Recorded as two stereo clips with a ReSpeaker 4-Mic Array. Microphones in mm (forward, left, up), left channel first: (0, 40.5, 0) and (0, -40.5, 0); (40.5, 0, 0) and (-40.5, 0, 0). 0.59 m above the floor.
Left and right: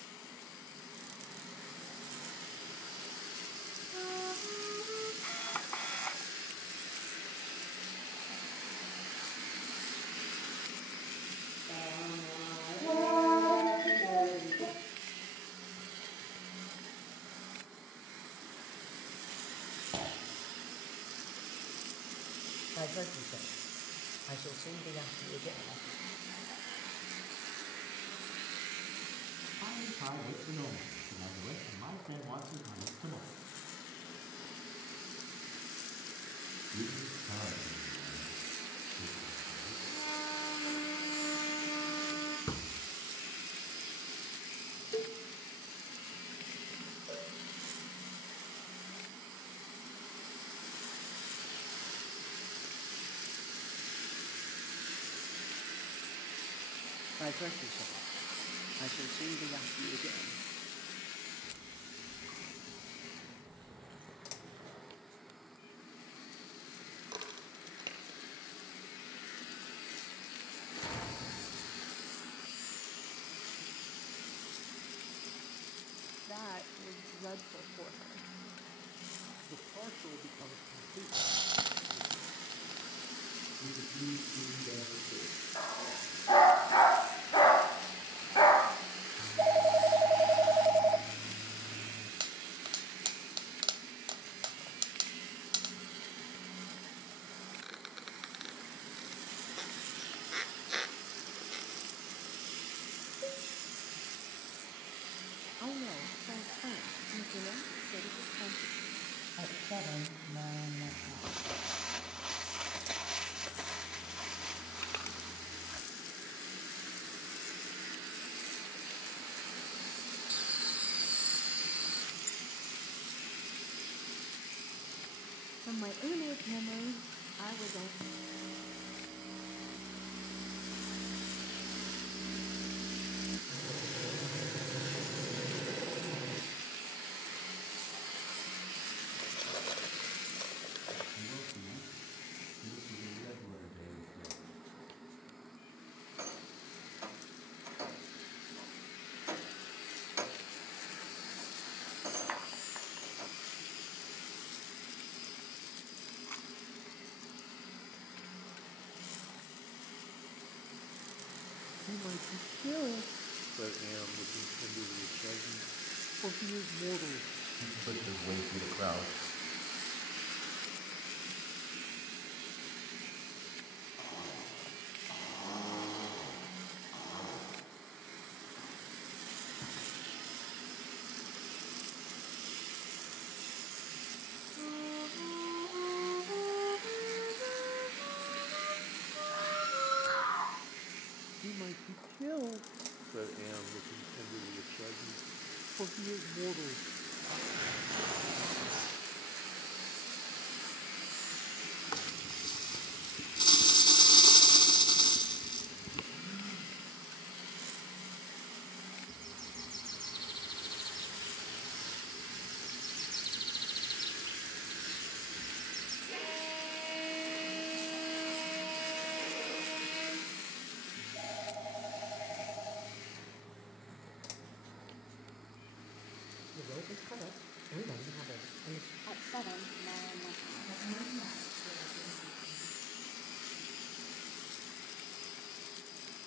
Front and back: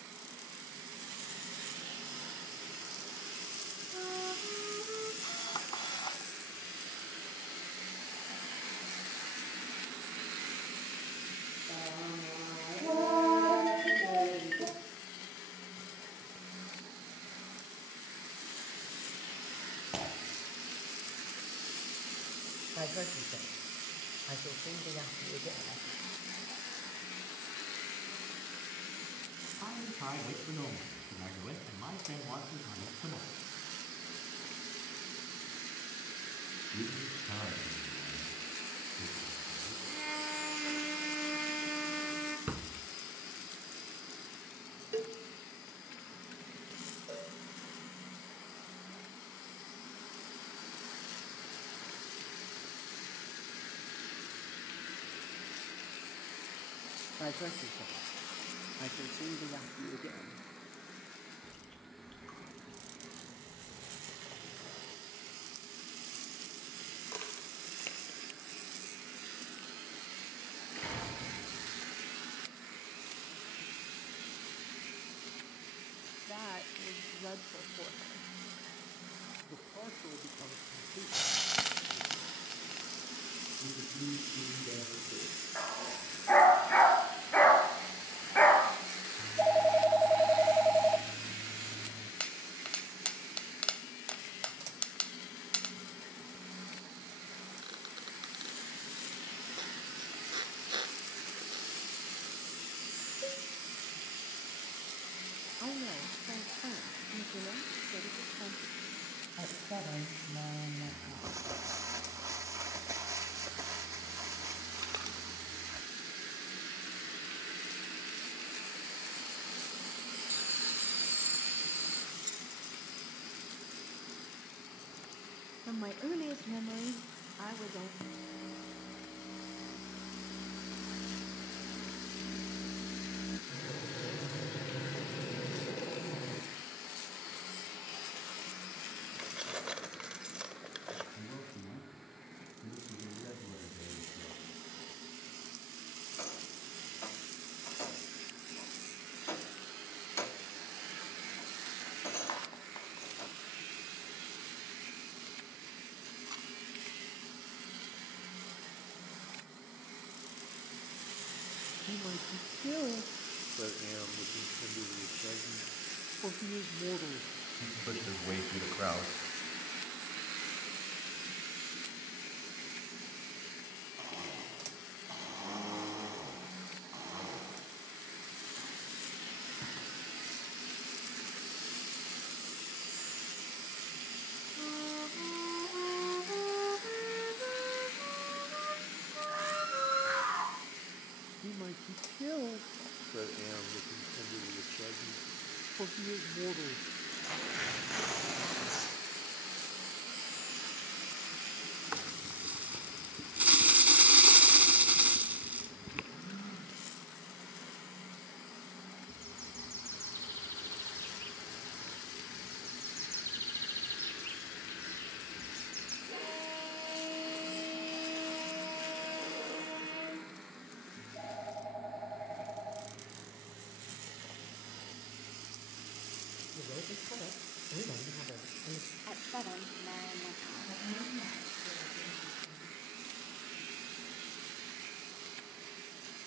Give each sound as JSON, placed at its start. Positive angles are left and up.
{"t": 3.9, "sound": "a flute", "azimuth_deg": -140, "distance_m": 1.3}
{"t": 5.2, "sound": "a camera shutter", "azimuth_deg": 20, "distance_m": 1.7}
{"t": 11.7, "sound": "singing", "azimuth_deg": 140, "distance_m": 6.5}
{"t": 13.7, "sound": "a clink", "azimuth_deg": 85, "distance_m": 1.1}
{"t": 19.9, "sound": "breaking glass", "azimuth_deg": -100, "distance_m": 6.5}
{"t": 22.8, "sound": "a man speaking", "azimuth_deg": 125, "distance_m": 2.5}
{"t": 29.6, "sound": "a man speaking", "azimuth_deg": -105, "distance_m": 5.5}
{"t": 36.7, "sound": "a man speaking", "azimuth_deg": -85, "distance_m": 6.0}
{"t": 39.9, "sound": "a violin", "azimuth_deg": 90, "distance_m": 4.5}
{"t": 42.5, "sound": "a thud", "azimuth_deg": 115, "distance_m": 0.8}
{"t": 44.9, "sound": "a cowbell", "azimuth_deg": 130, "distance_m": 0.6}
{"t": 47.1, "sound": "a cowbell", "azimuth_deg": -130, "distance_m": 5.5}
{"t": 57.2, "sound": "a man speaking", "azimuth_deg": -5, "distance_m": 1.0}
{"t": 61.4, "sound": "chewing", "azimuth_deg": -80, "distance_m": 9.5}
{"t": 67.1, "sound": "a crack", "azimuth_deg": -60, "distance_m": 3.5}
{"t": 70.8, "sound": "a door slam", "azimuth_deg": 65, "distance_m": 9.5}
{"t": 76.3, "sound": "a woman speaking", "azimuth_deg": 85, "distance_m": 0.6}
{"t": 79.5, "sound": "a man speaking", "azimuth_deg": -15, "distance_m": 1.3}
{"t": 81.1, "sound": "frying", "azimuth_deg": -90, "distance_m": 0.7}
{"t": 83.6, "sound": "a man speaking", "azimuth_deg": 130, "distance_m": 8.5}
{"t": 85.5, "sound": "a dog barking", "azimuth_deg": 70, "distance_m": 5.0}
{"t": 89.2, "sound": "a phone ringing", "azimuth_deg": -90, "distance_m": 0.8}
{"t": 92.2, "sound": "a pop", "azimuth_deg": -75, "distance_m": 0.7}
{"t": 97.6, "sound": "a squeak", "azimuth_deg": -175, "distance_m": 1.3}
{"t": 103.2, "sound": "a cowbell", "azimuth_deg": 40, "distance_m": 2.5}
{"t": 105.6, "sound": "a woman speaking", "azimuth_deg": -135, "distance_m": 0.8}
{"t": 109.4, "sound": "a woman speaking", "azimuth_deg": -135, "distance_m": 3.5}
{"t": 110.9, "sound": "crumpling", "azimuth_deg": -165, "distance_m": 0.7}
{"t": 114.8, "sound": "crushing", "azimuth_deg": 145, "distance_m": 2.5}
{"t": 120.3, "sound": "laughter", "azimuth_deg": -145, "distance_m": 0.7}
{"t": 122.2, "sound": "keys jangling", "azimuth_deg": 150, "distance_m": 5.0}
{"t": 125.7, "sound": "a woman speaking", "azimuth_deg": 120, "distance_m": 1.1}
{"t": 128.0, "sound": "a microwave", "azimuth_deg": -30, "distance_m": 0.6}
{"t": 133.5, "sound": "breathing", "azimuth_deg": -5, "distance_m": 1.9}
{"t": 139.2, "sound": "keys jangling", "azimuth_deg": 100, "distance_m": 2.0}
{"t": 141.1, "sound": "a man speaking", "azimuth_deg": 50, "distance_m": 4.5}
{"t": 146.2, "sound": "a rattle", "azimuth_deg": -45, "distance_m": 0.6}
{"t": 152.3, "sound": "a clap", "azimuth_deg": -15, "distance_m": 3.5}
{"t": 156.3, "sound": "crumpling", "azimuth_deg": 150, "distance_m": 1.2}
{"t": 161.9, "sound": "a man speaking", "azimuth_deg": 75, "distance_m": 1.1}
{"t": 167.6, "sound": "a man speaking", "azimuth_deg": -100, "distance_m": 4.0}
{"t": 174.0, "sound": "a blender", "azimuth_deg": 130, "distance_m": 4.0}
{"t": 184.6, "sound": "a flute", "azimuth_deg": -100, "distance_m": 0.5}
{"t": 189.3, "sound": "a scream", "azimuth_deg": 120, "distance_m": 5.0}
{"t": 191.4, "sound": "a man speaking", "azimuth_deg": -130, "distance_m": 0.7}
{"t": 197.1, "sound": "tearing paper", "azimuth_deg": -95, "distance_m": 7.0}
{"t": 201.9, "sound": "a rattle", "azimuth_deg": 110, "distance_m": 1.5}
{"t": 206.1, "sound": "a gasp", "azimuth_deg": 25, "distance_m": 5.0}
{"t": 209.1, "sound": "a bird", "azimuth_deg": 60, "distance_m": 4.0}
{"t": 216.1, "sound": "a violin", "azimuth_deg": -175, "distance_m": 6.5}
{"t": 221.0, "sound": "a phone ringing", "azimuth_deg": -60, "distance_m": 7.0}
{"t": 226.6, "sound": "a man speaking", "azimuth_deg": -15, "distance_m": 2.5}
{"t": 229.1, "sound": "a woman speaking", "azimuth_deg": 95, "distance_m": 1.5}
{"t": 230.6, "sound": "a woman speaking", "azimuth_deg": 70, "distance_m": 7.5}